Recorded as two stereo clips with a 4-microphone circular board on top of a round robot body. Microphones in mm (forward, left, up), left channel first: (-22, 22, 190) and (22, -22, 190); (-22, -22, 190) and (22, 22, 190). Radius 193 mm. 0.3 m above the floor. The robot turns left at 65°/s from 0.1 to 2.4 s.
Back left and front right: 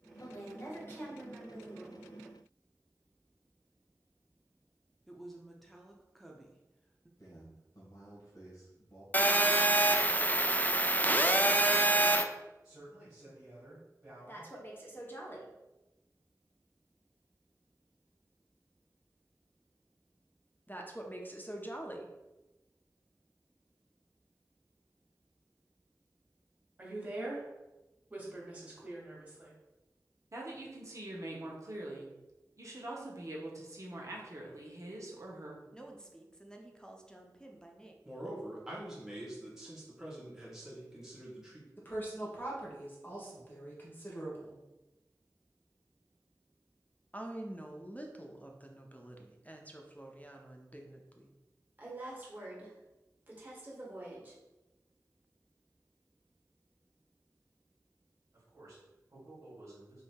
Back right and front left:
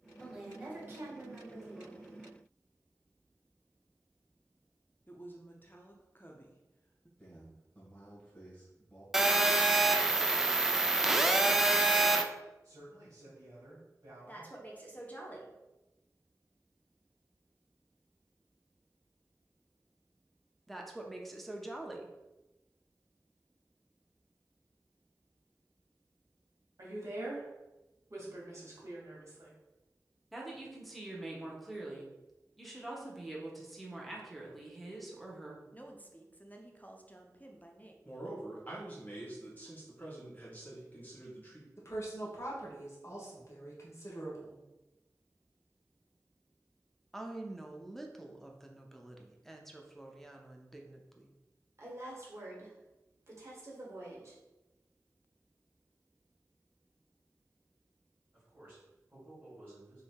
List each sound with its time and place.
0.2 s a woman speaking: 135° left, 2 m; by 2.0 s 20° left, 2 m
5.1 s a woman speaking: 135° right, 0.9 m
7.2 s a man speaking: 160° left, 2.5 m
9.1 s a phone buzzing: 120° left, 0.7 m
12.6 s a man speaking: 20° left, 2 m
14.3 s a woman speaking: 175° left, 1.5 m
20.7 s a woman speaking: 140° left, 0.9 m
26.8 s a woman speaking: 20° left, 2.5 m
30.3 s a woman speaking: 45° right, 1.5 m
35.7 s a woman speaking: 160° right, 0.9 m
38.0 s a man speaking: 120° right, 1.5 m
41.8 s a woman speaking: 165° right, 1.7 m
47.1 s a woman speaking: 145° left, 0.9 m
51.8 s a woman speaking: 15° left, 1.9 m
58.3 s a man speaking: 5° right, 2 m